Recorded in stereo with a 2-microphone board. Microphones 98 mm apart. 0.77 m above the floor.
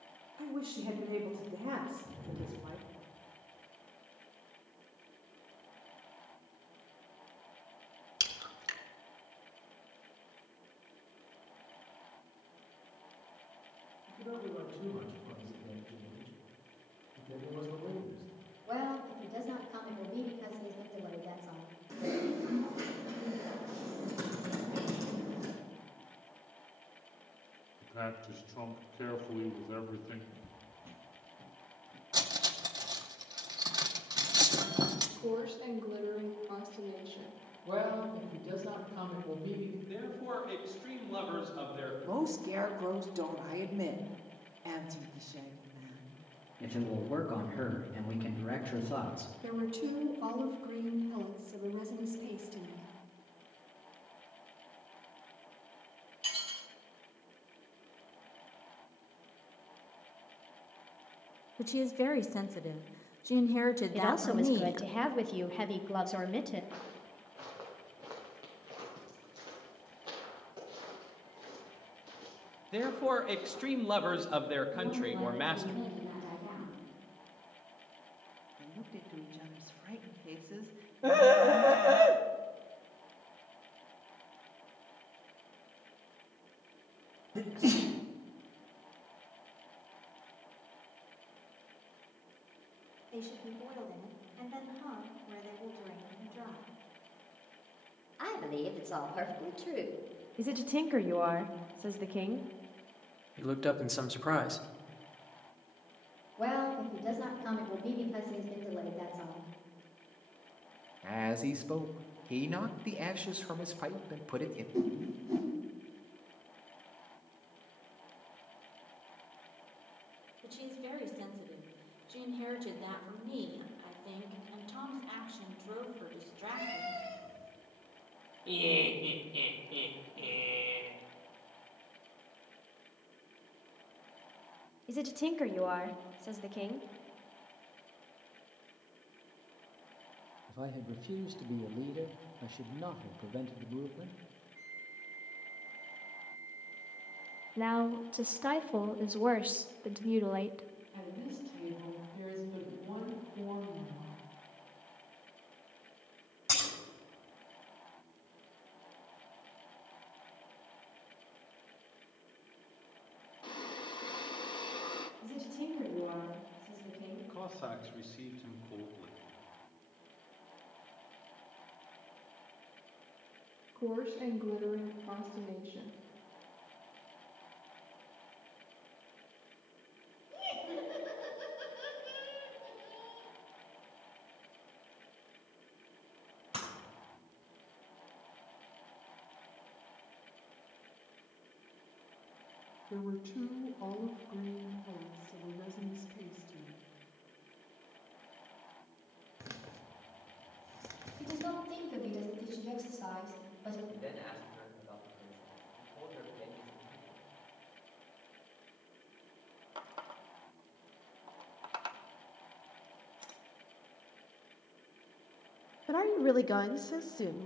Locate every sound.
0.4 s a woman speaking: 55° right (ahead or behind), 1.6 m
2.0 s a whoosh: 45° right (ahead or behind), 0.8 m
8.2 s a crack: 40° right (ahead or behind), 0.9 m
14.1 s a man speaking: 70° right (ahead or behind), 6 m
18.7 s a woman speaking: 35° right (ahead or behind), 3.5 m
21.9 s typing on a keyboard: 30° right (ahead or behind), 5 m
27.8 s a man speaking: 40° left (ahead or behind), 1.6 m
30.3 s footsteps: centre (ahead or behind), 0.8 m; by 32.0 s 45° right (ahead or behind), 1.3 m
32.1 s cutlery clinking: 40° right (ahead or behind), 0.7 m
35.2 s a woman speaking: 65° right (ahead or behind), 2.5 m
37.6 s a woman speaking: 65° right (ahead or behind), 3 m
39.9 s a man speaking: centre (ahead or behind), 5 m
42.0 s a woman speaking: 35° right (ahead or behind), 1.4 m
46.6 s a man speaking: 15° left (ahead or behind), 1.4 m
49.4 s a woman speaking: 70° right (ahead or behind), 1.8 m
56.2 s dishes clattering: 80° right, 1.2 m
61.6 s a woman speaking: 25° left (ahead or behind), 0.5 m
63.9 s a woman speaking: 5° left (ahead or behind), 0.8 m
66.7 s footsteps: 10° right (ahead or behind), 3 m; by 73.6 s 55° right (ahead or behind), 12.5 m
72.7 s a man speaking: 10° right (ahead or behind), 1.0 m
74.7 s a woman speaking: 55° right (ahead or behind), 6.5 m
78.6 s a woman speaking: 15° right (ahead or behind), 1.0 m
81.0 s a scream: 40° right (ahead or behind), 0.8 m
87.3 s a sneeze: 35° right (ahead or behind), 1.2 m
93.1 s a woman speaking: 20° right (ahead or behind), 2.5 m
98.2 s a woman speaking: 5° left (ahead or behind), 1.9 m
100.4 s a woman speaking: 15° right (ahead or behind), 0.7 m
103.4 s a man speaking: centre (ahead or behind), 0.9 m
106.4 s a woman speaking: centre (ahead or behind), 1.8 m
111.0 s a man speaking: 15° right (ahead or behind), 0.9 m
114.7 s a whoosh: 35° right (ahead or behind), 2.5 m
120.4 s a woman speaking: 75° right (ahead or behind), 1.9 m
126.3 s a cat meowing: 70° right (ahead or behind), 4.5 m
128.5 s laughter: 60° right (ahead or behind), 2.5 m
134.9 s a woman speaking: centre (ahead or behind), 0.9 m
140.5 s a man speaking: 45° right (ahead or behind), 0.6 m
144.6 s a flute: 25° right (ahead or behind), 3 m
147.6 s a woman speaking: 15° right (ahead or behind), 0.5 m
150.9 s a woman speaking: 80° right, 4.5 m
156.5 s breaking glass: 25° left (ahead or behind), 6 m
163.4 s breathing: 50° left (ahead or behind), 0.6 m
165.2 s a woman speaking: 80° right, 6 m
167.3 s a man speaking: 10° left (ahead or behind), 1.3 m
173.8 s a woman speaking: 20° right (ahead or behind), 1.0 m
180.3 s laughter: 20° left (ahead or behind), 5.5 m
186.5 s breaking glass: 85° right, 3 m
192.9 s a woman speaking: 20° left (ahead or behind), 1.2 m
199.4 s a man speaking: 30° right (ahead or behind), 0.6 m
201.2 s a woman speaking: centre (ahead or behind), 6 m
203.9 s a man speaking: 10° left (ahead or behind), 3.5 m
209.8 s a running tap: 50° right (ahead or behind), 0.6 m
215.9 s a woman speaking: 40° left (ahead or behind), 0.6 m